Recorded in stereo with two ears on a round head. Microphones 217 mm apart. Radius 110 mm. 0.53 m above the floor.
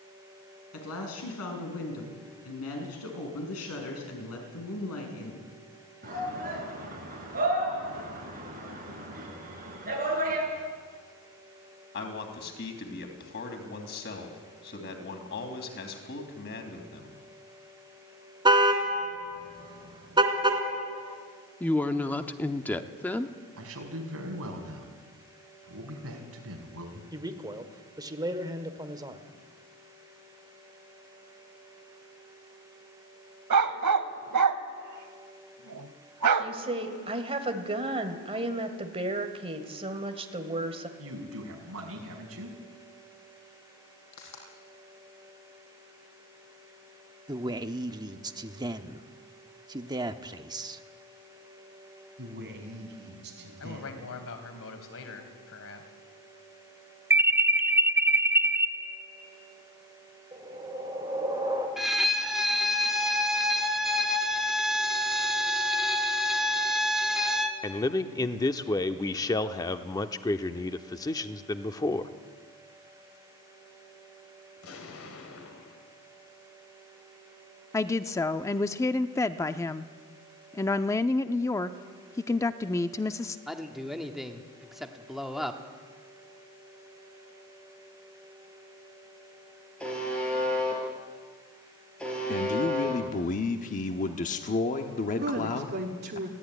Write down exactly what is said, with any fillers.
At last she found a window, and managed to open the shutters and let the moonlight in. I want the ski to be a part of oneself, so that one always has full command of them. You are not in debt, then? I shall do very well now. We'll be back together, will we? He recoiled, but she laid her hand upon his arm. They say, I have a gun. I am at the barricade. So much the worse. You do have money, haven't you? The way leads to them, to their place. The way leads to them. I will write more about her motives later, perhaps. And living in this way, we shall have much greater need of physicians than before. I did so, and was hid and fed by him. And on landing at New York, he conducted me to Missus I didn't do anything except blow up. And do you really believe he would destroy the Red Cloud?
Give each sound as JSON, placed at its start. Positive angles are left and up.
{"t": 0.7, "sound": "a woman speaking", "side_deg": 70, "distance_m": 6.0}
{"t": 6.0, "sound": "a shout", "side_deg": -40, "distance_m": 8.0}
{"t": 11.9, "sound": "a man speaking", "side_deg": 45, "distance_m": 3.5}
{"t": 18.4, "sound": "a car horn", "side_deg": -20, "distance_m": 3.0}
{"t": 21.6, "sound": "a woman speaking", "side_deg": 5, "distance_m": 0.9}
{"t": 23.6, "sound": "a man speaking", "side_deg": -65, "distance_m": 4.5}
{"t": 27.1, "sound": "a man speaking", "side_deg": -15, "distance_m": 1.8}
{"t": 33.5, "sound": "a dog barking", "side_deg": -85, "distance_m": 1.3}
{"t": 36.4, "sound": "a woman speaking", "side_deg": -25, "distance_m": 2.0}
{"t": 41.0, "sound": "a man speaking", "side_deg": -65, "distance_m": 5.5}
{"t": 44.1, "sound": "a pop", "side_deg": 75, "distance_m": 5.5}
{"t": 47.3, "sound": "a man speaking", "side_deg": -15, "distance_m": 1.0}
{"t": 52.2, "sound": "a man speaking", "side_deg": -50, "distance_m": 5.0}
{"t": 53.6, "sound": "a man speaking", "side_deg": 55, "distance_m": 3.0}
{"t": 57.1, "sound": "an alarm", "side_deg": -10, "distance_m": 1.5}
{"t": 60.3, "sound": "a whoosh", "side_deg": -20, "distance_m": 3.0}
{"t": 61.8, "sound": "a violin", "side_deg": 0, "distance_m": 1.2}
{"t": 67.6, "sound": "a man speaking", "side_deg": 15, "distance_m": 0.9}
{"t": 74.5, "sound": "an explosion", "side_deg": 65, "distance_m": 3.0}
{"t": 77.7, "sound": "a woman speaking", "side_deg": 10, "distance_m": 0.6}
{"t": 83.5, "sound": "a man speaking", "side_deg": 0, "distance_m": 1.2}
{"t": 89.8, "sound": "a buzzer", "side_deg": 5, "distance_m": 6.0}
{"t": 92.3, "sound": "a man speaking", "side_deg": 35, "distance_m": 1.1}
{"t": 95.2, "sound": "a woman speaking", "side_deg": -45, "distance_m": 1.8}